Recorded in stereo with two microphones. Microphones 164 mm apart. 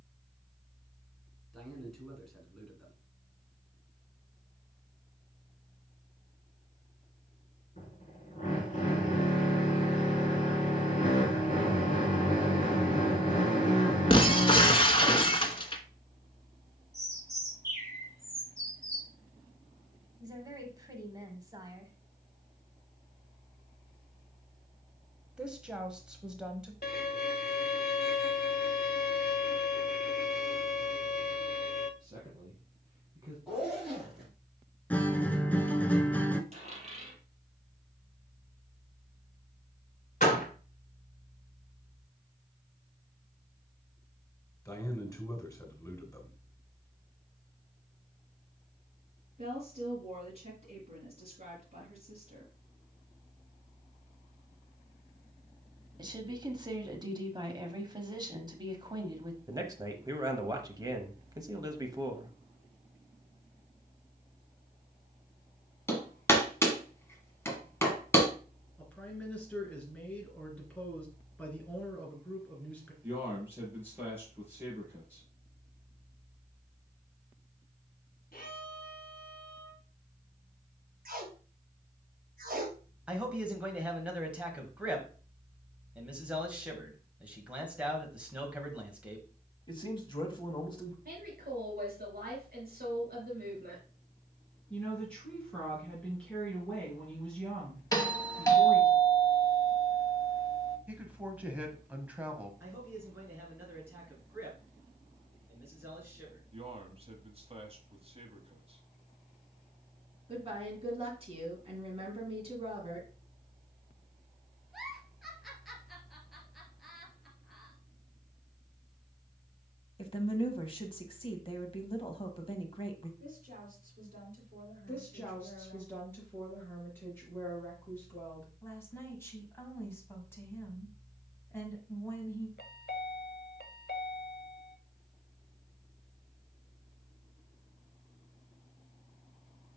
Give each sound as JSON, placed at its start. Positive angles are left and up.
{"t": 1.5, "sound": "a man speaking", "side_deg": 5, "distance_m": 2.5}
{"t": 7.8, "sound": "a drill", "side_deg": 45, "distance_m": 3.0}
{"t": 14.1, "sound": "breaking glass", "side_deg": 35, "distance_m": 0.8}
{"t": 16.9, "sound": "a bird", "side_deg": -20, "distance_m": 4.0}
{"t": 20.2, "sound": "a woman speaking", "side_deg": -25, "distance_m": 1.4}
{"t": 25.4, "sound": "a woman speaking", "side_deg": -5, "distance_m": 0.9}
{"t": 26.8, "sound": "a violin", "side_deg": 70, "distance_m": 0.6}
{"t": 32.0, "sound": "a man speaking", "side_deg": -25, "distance_m": 2.0}
{"t": 33.5, "sound": "a zipper", "side_deg": -5, "distance_m": 4.5}
{"t": 34.9, "sound": "a guitar", "side_deg": 10, "distance_m": 0.7}
{"t": 36.5, "sound": "a dropped coin", "side_deg": -45, "distance_m": 3.0}
{"t": 40.2, "sound": "a door slam", "side_deg": 50, "distance_m": 1.8}
{"t": 44.6, "sound": "a man speaking", "side_deg": 20, "distance_m": 2.0}
{"t": 49.4, "sound": "a woman speaking", "side_deg": -40, "distance_m": 4.0}
{"t": 56.0, "sound": "a woman speaking", "side_deg": -25, "distance_m": 1.2}
{"t": 59.5, "sound": "a man speaking", "side_deg": -20, "distance_m": 1.0}
{"t": 65.9, "sound": "hammering", "side_deg": 15, "distance_m": 1.6}
{"t": 68.8, "sound": "a man speaking", "side_deg": 10, "distance_m": 2.5}
{"t": 73.0, "sound": "a man speaking", "side_deg": -15, "distance_m": 4.5}
{"t": 78.3, "sound": "a violin", "side_deg": 60, "distance_m": 2.0}
{"t": 81.0, "sound": "tape being pulled", "side_deg": -65, "distance_m": 1.3}
{"t": 83.1, "sound": "a man speaking", "side_deg": -5, "distance_m": 1.4}
{"t": 89.7, "sound": "a man speaking", "side_deg": 30, "distance_m": 1.4}
{"t": 91.0, "sound": "a woman speaking", "side_deg": -65, "distance_m": 3.5}
{"t": 94.7, "sound": "a woman speaking", "side_deg": 5, "distance_m": 4.0}
{"t": 97.9, "sound": "a doorbell", "side_deg": 20, "distance_m": 1.4}
{"t": 100.9, "sound": "a man speaking", "side_deg": -10, "distance_m": 1.2}
{"t": 102.6, "sound": "a man speaking", "side_deg": -15, "distance_m": 4.0}
{"t": 106.5, "sound": "a man speaking", "side_deg": -35, "distance_m": 1.2}
{"t": 110.3, "sound": "a woman speaking", "side_deg": -35, "distance_m": 2.5}
{"t": 114.7, "sound": "a giggle", "side_deg": 0, "distance_m": 1.6}
{"t": 120.0, "sound": "a woman speaking", "side_deg": 35, "distance_m": 1.1}
{"t": 123.2, "sound": "a woman speaking", "side_deg": -55, "distance_m": 3.0}
{"t": 124.9, "sound": "a woman speaking", "side_deg": 15, "distance_m": 4.0}
{"t": 128.6, "sound": "a woman speaking", "side_deg": 15, "distance_m": 1.9}
{"t": 132.6, "sound": "a chime", "side_deg": 85, "distance_m": 0.5}